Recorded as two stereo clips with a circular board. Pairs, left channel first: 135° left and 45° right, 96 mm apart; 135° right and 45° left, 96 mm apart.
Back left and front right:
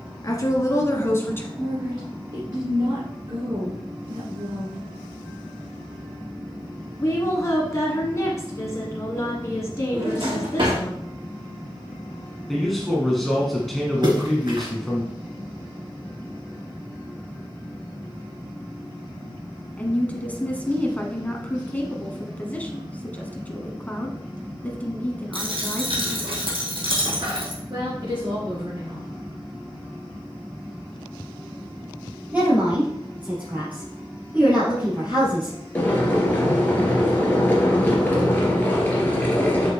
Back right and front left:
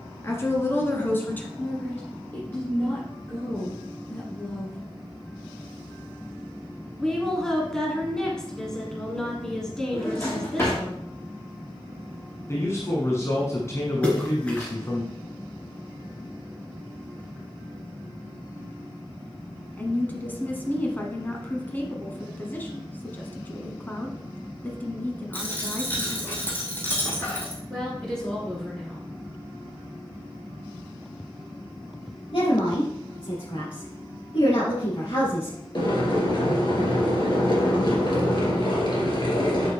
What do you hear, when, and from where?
0.2 s a woman speaking: 175° left, 2.0 m
1.6 s a woman speaking: 75° right, 2 m
7.0 s a woman speaking: 150° left, 1.3 m
9.9 s a drawer: 70° right, 3 m
12.5 s a man speaking: 135° right, 1.3 m
14.0 s a splash: 60° right, 2.5 m
19.8 s a woman speaking: 175° right, 1.1 m
25.3 s a dropped coin: 65° right, 3 m
27.7 s a woman speaking: 55° right, 2.5 m
32.3 s a woman speaking: 115° right, 4.5 m
35.8 s boiling: 160° right, 2.5 m